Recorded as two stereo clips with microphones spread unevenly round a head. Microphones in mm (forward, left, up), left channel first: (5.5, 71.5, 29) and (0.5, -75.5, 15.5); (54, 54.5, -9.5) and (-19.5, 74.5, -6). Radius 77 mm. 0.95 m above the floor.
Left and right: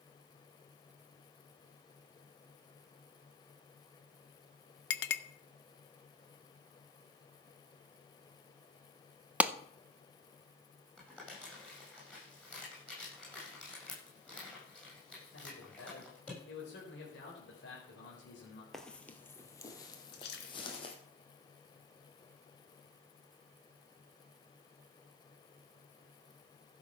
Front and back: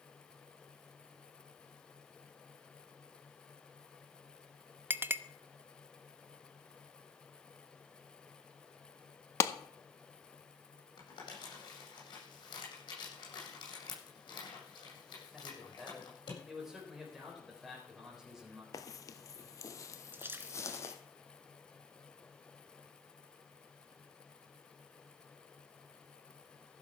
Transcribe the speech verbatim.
He would certainly have doubted the fact of aunties and mothers.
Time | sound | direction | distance
4.9 | a clink | 100° left | 0.9 m
9.4 | a clap | 25° right | 0.7 m
11.0 | crumpling | 5° left | 8.5 m
15.3 | a man speaking | 75° left | 4.5 m
18.7 | footsteps | 5° left | 1.3 m
20.1 | a splash | 105° left | 2.5 m